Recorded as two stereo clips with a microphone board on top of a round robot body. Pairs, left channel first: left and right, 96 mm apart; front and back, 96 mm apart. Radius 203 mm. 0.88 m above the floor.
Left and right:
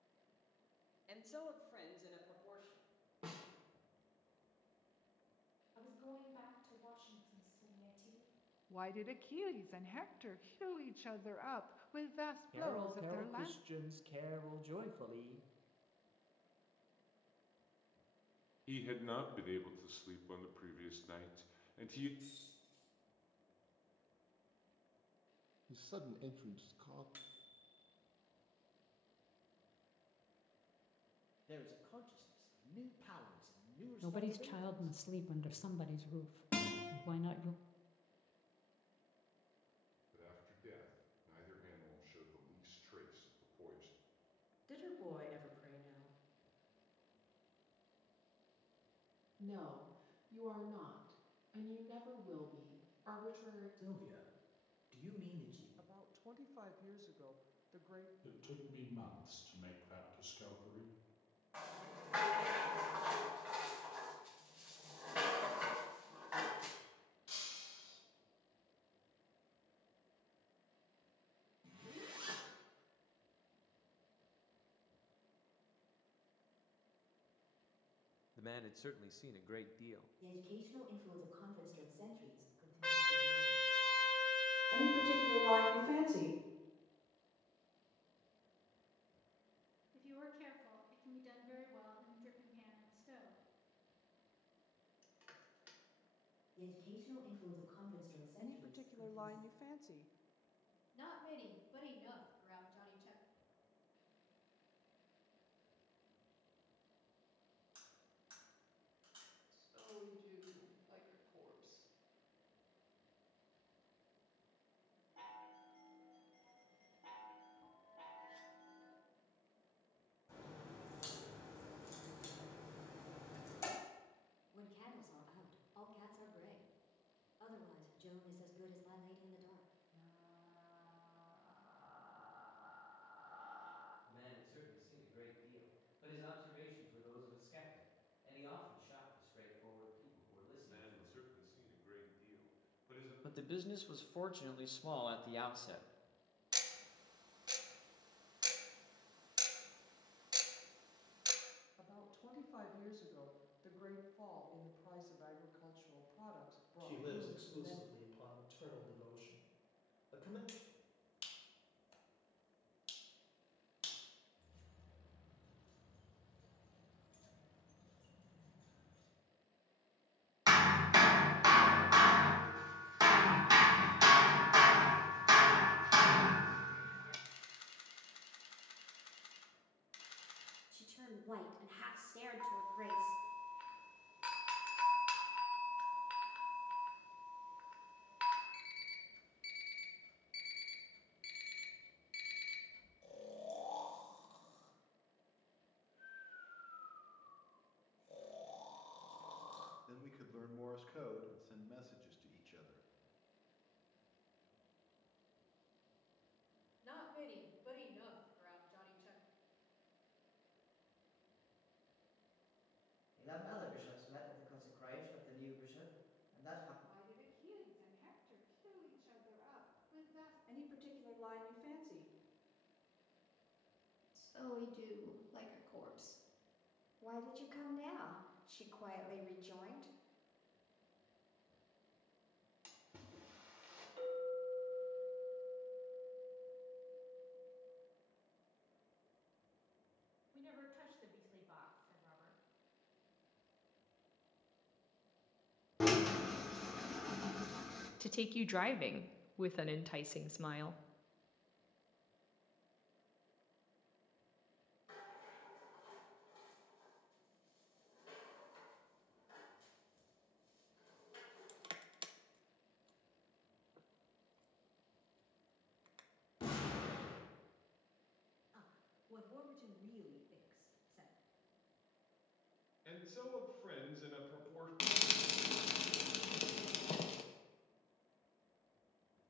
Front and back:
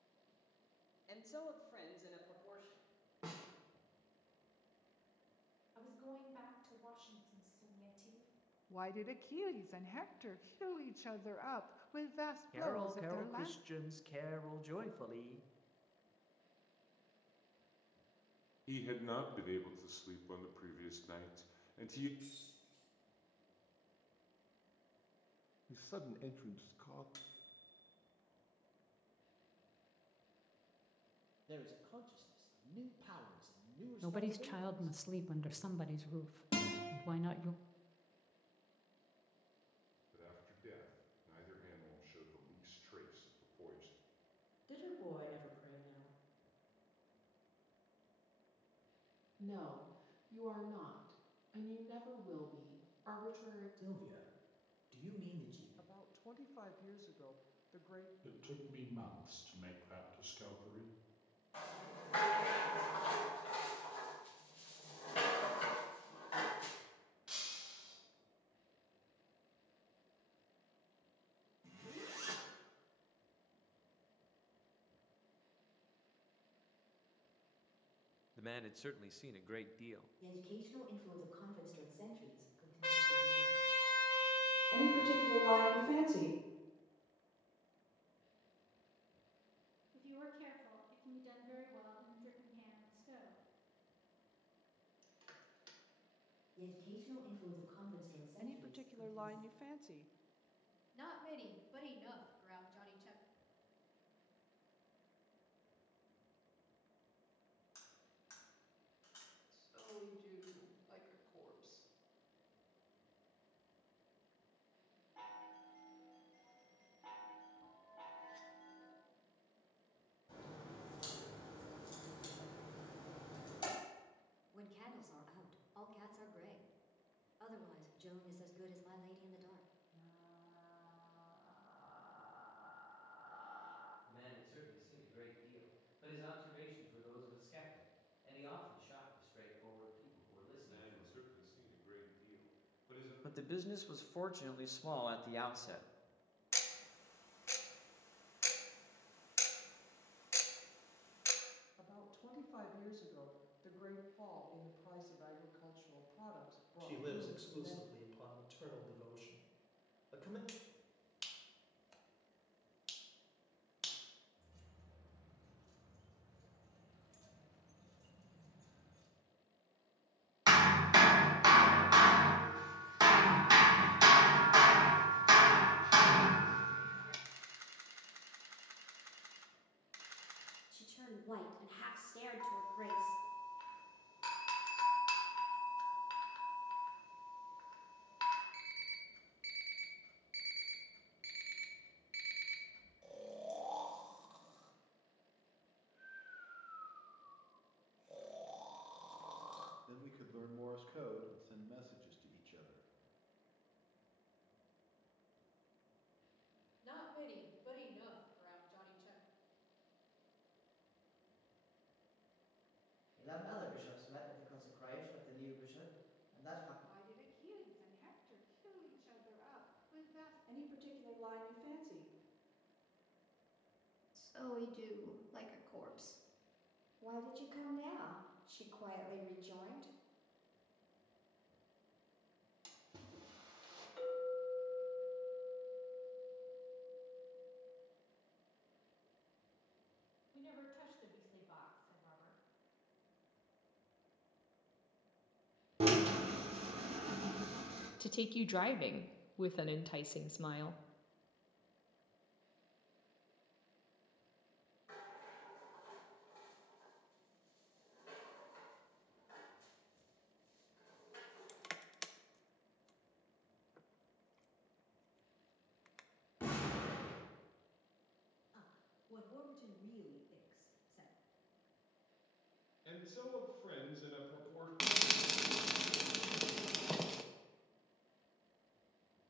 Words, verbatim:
And so have friends in a proportion. I was going back to Washington soon, Yetive. Why did Achilles and Hector kill each other up with vast blows of their lances? Christians carol joyfully. He had not been able to sleep on the previous night, and he... His sudden entrance caught... There is a consciousness of new powers and new responsibilities. Nobody's child must sleep under somebody's roof. Why not you? But after death, neither animal showed the least trace of the poison. Did her boy ever pray now? No, you are not, and you never will be. Arbitrary... Sylvia, do you mean that you... About twenty-five years ago, the great... It took me months to make that discovery. The man had certainly seen a great deal. The educational influence of convents during centuries continues to be. Any particular line you fancy? If you are careful, it can be done very well in a dripping pan on the stove. The educational influence of convents during centuries. Any particular line you fancy? Not many, but enough, growled Johnny Chuck. So you do like a corpse. When candles are out, all cats are gray. Otherwise, Joan is as good as my lady in the dark. The man had certainly seen a great deal, but his observations were those of a skeptic, and he often shocked the straightforward people who were listening. The man had certainly seen a great deal, but his... But the business was fortunately small at the outset. About twenty-five years ago, the great fall in the price of agricultural products brought... She lives exclusively upon maternal devotion. A commitment... She turned white and half stared toward Grace. Then we could learn Morse code and send messages to each other. Not many, but enough, growled Johnny Chuck. Eleven other bishops met at the consecration of the new bishop, and that happened. Why did Achilles and Hector kill each other up with vast... Any particular line you fancy? So we do, like a corpse. Why did you come now? She quietly rejoined. We never touched the beastly box, said Robert. To take you driving, with an enticing smile. What Warburton really thinks, said. And so have friends in a proportion...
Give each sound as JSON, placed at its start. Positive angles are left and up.
{"t": 1.1, "sound": "a man speaking", "azimuth_deg": -25, "distance_m": 1.0}
{"t": 3.2, "sound": "a snare drum", "azimuth_deg": -120, "distance_m": 0.7}
{"t": 5.8, "sound": "a woman speaking", "azimuth_deg": 95, "distance_m": 3.0}
{"t": 8.7, "sound": "a woman speaking", "azimuth_deg": 30, "distance_m": 0.6}
{"t": 12.5, "sound": "a man speaking", "azimuth_deg": -85, "distance_m": 0.6}
{"t": 18.7, "sound": "a man speaking", "azimuth_deg": 30, "distance_m": 1.0}
{"t": 22.2, "sound": "keys jangling", "azimuth_deg": 105, "distance_m": 3.5}
{"t": 25.7, "sound": "a man speaking", "azimuth_deg": -65, "distance_m": 0.6}
{"t": 27.1, "sound": "a microwave", "azimuth_deg": -25, "distance_m": 0.7}
{"t": 31.5, "sound": "a man speaking", "azimuth_deg": 160, "distance_m": 0.8}
{"t": 34.0, "sound": "a woman speaking", "azimuth_deg": 90, "distance_m": 0.6}
{"t": 36.5, "sound": "a guitar", "azimuth_deg": 20, "distance_m": 1.4}
{"t": 40.1, "sound": "a man speaking", "azimuth_deg": -125, "distance_m": 1.5}
{"t": 44.7, "sound": "a woman speaking", "azimuth_deg": 5, "distance_m": 2.0}
{"t": 49.4, "sound": "a woman speaking", "azimuth_deg": -125, "distance_m": 1.6}
{"t": 53.8, "sound": "a man speaking", "azimuth_deg": -160, "distance_m": 2.0}
{"t": 55.8, "sound": "a woman speaking", "azimuth_deg": -45, "distance_m": 0.9}
{"t": 58.2, "sound": "a man speaking", "azimuth_deg": 110, "distance_m": 2.5}
{"t": 61.5, "sound": "a rattle", "azimuth_deg": -20, "distance_m": 1.4}
{"t": 67.3, "sound": "breaking glass", "azimuth_deg": 100, "distance_m": 3.0}
{"t": 71.6, "sound": "a zipper", "azimuth_deg": -125, "distance_m": 1.1}
{"t": 78.4, "sound": "a man speaking", "azimuth_deg": 95, "distance_m": 0.5}
{"t": 80.2, "sound": "a woman speaking", "azimuth_deg": -80, "distance_m": 3.5}
{"t": 82.8, "sound": "a trumpet", "azimuth_deg": 10, "distance_m": 1.9}
{"t": 84.7, "sound": "a woman speaking", "azimuth_deg": -45, "distance_m": 3.5}
{"t": 89.9, "sound": "a woman speaking", "azimuth_deg": -175, "distance_m": 1.8}
{"t": 95.0, "sound": "crushing", "azimuth_deg": -160, "distance_m": 1.7}
{"t": 96.6, "sound": "a woman speaking", "azimuth_deg": 135, "distance_m": 2.0}
{"t": 98.4, "sound": "a woman speaking", "azimuth_deg": 105, "distance_m": 0.7}
{"t": 100.9, "sound": "a woman speaking", "azimuth_deg": 90, "distance_m": 1.9}
{"t": 107.8, "sound": "cutlery clinking", "azimuth_deg": -60, "distance_m": 1.9}
{"t": 109.5, "sound": "a woman speaking", "azimuth_deg": -80, "distance_m": 3.0}
{"t": 115.2, "sound": "a chime", "azimuth_deg": -105, "distance_m": 0.9}
{"t": 120.3, "sound": "a crack", "azimuth_deg": 35, "distance_m": 3.5}
{"t": 124.5, "sound": "a woman speaking", "azimuth_deg": 95, "distance_m": 1.9}
{"t": 129.9, "sound": "frying", "azimuth_deg": -30, "distance_m": 0.7}
{"t": 134.1, "sound": "a man speaking", "azimuth_deg": 70, "distance_m": 4.0}
{"t": 140.6, "sound": "a man speaking", "azimuth_deg": 35, "distance_m": 3.5}
{"t": 143.2, "sound": "a man speaking", "azimuth_deg": 55, "distance_m": 0.7}
{"t": 146.5, "sound": "ticking", "azimuth_deg": -55, "distance_m": 0.8}
{"t": 151.8, "sound": "a woman speaking", "azimuth_deg": 45, "distance_m": 1.6}
{"t": 156.8, "sound": "a man speaking", "azimuth_deg": 90, "distance_m": 2.0}
{"t": 160.5, "sound": "a finger snap", "azimuth_deg": 90, "distance_m": 1.5}
{"t": 164.4, "sound": "keys jangling", "azimuth_deg": 125, "distance_m": 1.0}
{"t": 170.5, "sound": "hammering", "azimuth_deg": -135, "distance_m": 0.9}
{"t": 177.2, "sound": "a camera shutter", "azimuth_deg": 115, "distance_m": 0.6}
{"t": 180.7, "sound": "a woman speaking", "azimuth_deg": -25, "distance_m": 1.4}
{"t": 182.4, "sound": "a doorbell", "azimuth_deg": -20, "distance_m": 1.5}
{"t": 188.5, "sound": "an alarm clock", "azimuth_deg": 115, "distance_m": 0.9}
{"t": 193.0, "sound": "snoring", "azimuth_deg": 100, "distance_m": 0.7}
{"t": 199.9, "sound": "a man speaking", "azimuth_deg": -175, "distance_m": 1.3}
{"t": 206.8, "sound": "a woman speaking", "azimuth_deg": 20, "distance_m": 2.5}
{"t": 213.2, "sound": "a man speaking", "azimuth_deg": 50, "distance_m": 4.5}
{"t": 216.8, "sound": "a woman speaking", "azimuth_deg": -100, "distance_m": 1.7}
{"t": 220.5, "sound": "a woman speaking", "azimuth_deg": 165, "distance_m": 2.0}
{"t": 224.2, "sound": "a woman speaking", "azimuth_deg": 80, "distance_m": 1.9}
{"t": 227.0, "sound": "a woman speaking", "azimuth_deg": 170, "distance_m": 1.7}
{"t": 232.7, "sound": "a splash", "azimuth_deg": -155, "distance_m": 1.7}
{"t": 234.0, "sound": "a clink", "azimuth_deg": -85, "distance_m": 3.0}
{"t": 240.3, "sound": "a woman speaking", "azimuth_deg": -20, "distance_m": 3.0}
{"t": 245.8, "sound": "a drill", "azimuth_deg": 180, "distance_m": 0.8}
{"t": 248.0, "sound": "a woman speaking", "azimuth_deg": 15, "distance_m": 0.6}
{"t": 254.9, "sound": "a rattle", "azimuth_deg": 65, "distance_m": 4.5}
{"t": 261.5, "sound": "crushing", "azimuth_deg": -85, "distance_m": 0.5}
{"t": 266.4, "sound": "an explosion", "azimuth_deg": 65, "distance_m": 2.0}
{"t": 268.5, "sound": "a woman speaking", "azimuth_deg": -20, "distance_m": 3.0}
{"t": 272.9, "sound": "a man speaking", "azimuth_deg": 15, "distance_m": 3.0}
{"t": 274.8, "sound": "frying", "azimuth_deg": 90, "distance_m": 0.5}